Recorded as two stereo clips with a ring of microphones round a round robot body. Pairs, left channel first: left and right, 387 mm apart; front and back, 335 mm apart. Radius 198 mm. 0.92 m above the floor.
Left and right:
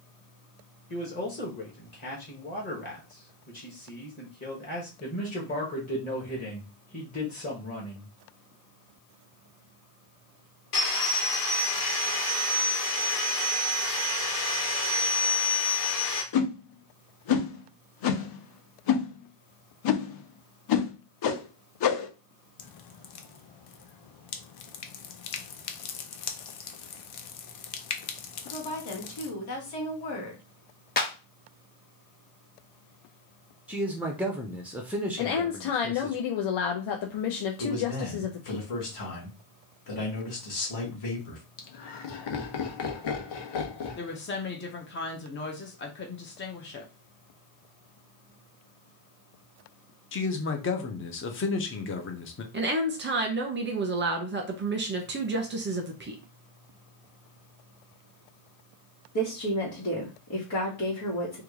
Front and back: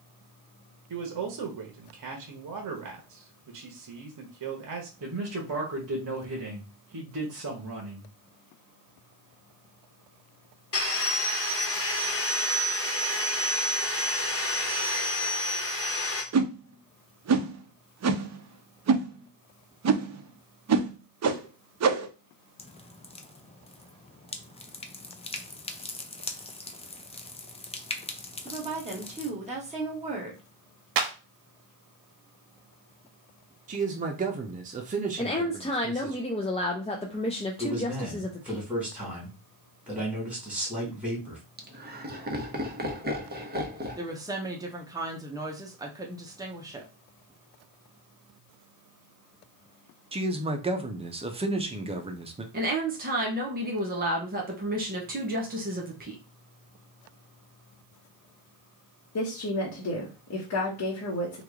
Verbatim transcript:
He was also great in catching water rats, which he seized and killed as... If Mister Barker did no hitting, he did some running. Go by them too without saying a word. She is my governess, a finishing. In Anne's time, no meeting was allowed without the permission of two justices of the peace. For the first time, that I noticed a slight vapor. There were so many different kinds of noises, I couldn't distinguish it. She is my governess, a finishing governess. In Anne's time, no meeting was allowed without the permission of two justices of the peace. This she meant to do, if God gave her wits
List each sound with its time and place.
0.9 s a man speaking: 155° left, 1.0 m
5.0 s a man speaking: 155° left, 1.2 m
10.7 s sawing: 45° left, 1.3 m
16.3 s a whoosh: 130° left, 0.7 m
22.6 s dripping: 75° left, 0.7 m
28.4 s a woman speaking: 110° left, 1.7 m
31.0 s a clap: 160° left, 1.1 m
33.7 s a man speaking: 170° right, 0.5 m
35.2 s a woman speaking: 75° left, 0.6 m
37.6 s a man speaking: 95° left, 2.0 m
41.6 s laughter: 115° left, 1.1 m
44.0 s a woman speaking: 110° left, 0.7 m
50.1 s a man speaking: 120° left, 0.7 m
52.5 s a woman speaking: 135° right, 1.0 m
59.1 s a woman speaking: 40° left, 1.1 m